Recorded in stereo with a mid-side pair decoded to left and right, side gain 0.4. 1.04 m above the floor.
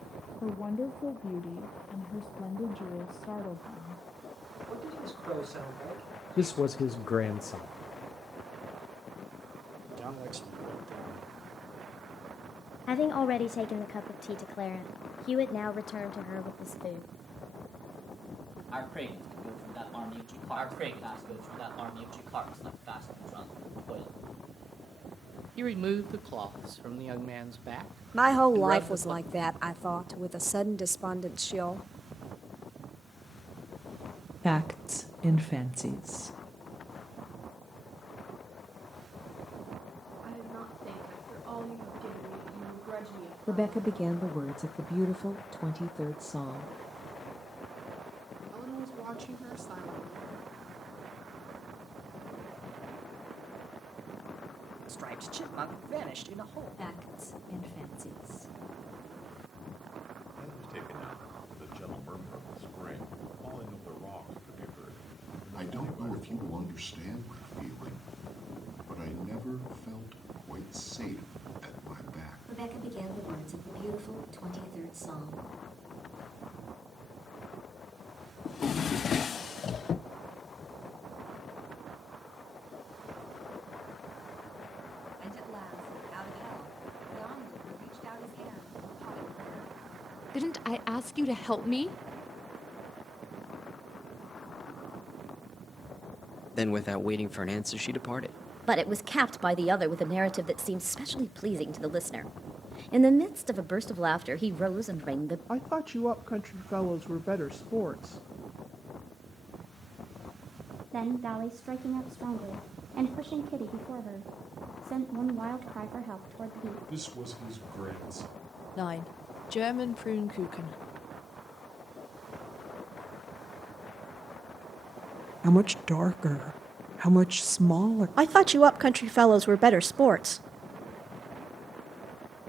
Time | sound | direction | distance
0.4 | a woman speaking | 35° left | 1.3 m
4.7 | a man speaking | 55° right | 9 m
6.4 | a man speaking | 55° left | 0.7 m
10.0 | a man speaking | 60° right | 3 m
12.9 | a woman speaking | 60° left | 0.7 m
18.7 | a man speaking | straight ahead | 5.5 m
20.6 | a man speaking | 55° right | 6 m
25.6 | a man speaking | 60° right | 1.1 m
28.1 | a woman speaking | 20° right | 0.7 m
34.4 | a woman speaking | 5° right | 1.2 m
40.2 | a woman speaking | 50° right | 2.5 m
43.5 | a woman speaking | 10° left | 0.9 m
48.5 | a woman speaking | 45° right | 3 m
54.9 | a man speaking | 65° right | 1.9 m
56.8 | a woman speaking | 5° left | 3 m
60.4 | a man speaking | straight ahead | 5 m
65.5 | a man speaking | 15° right | 7.5 m
72.5 | a woman speaking | 35° right | 8.5 m
78.5 | a drawer | 60° left | 0.7 m
85.2 | a woman speaking | 40° right | 6 m
90.3 | a woman speaking | 20° left | 0.9 m
96.5 | a man speaking | 20° left | 0.6 m
98.7 | a woman speaking | 15° right | 1.0 m
105.5 | a woman speaking | straight ahead | 0.8 m
110.9 | a woman speaking | 50° right | 1.9 m
116.9 | a man speaking | 35° right | 6.5 m
118.8 | a woman speaking | 65° left | 0.5 m
125.4 | a woman speaking | 15° right | 0.7 m
128.2 | a woman speaking | 45° right | 0.6 m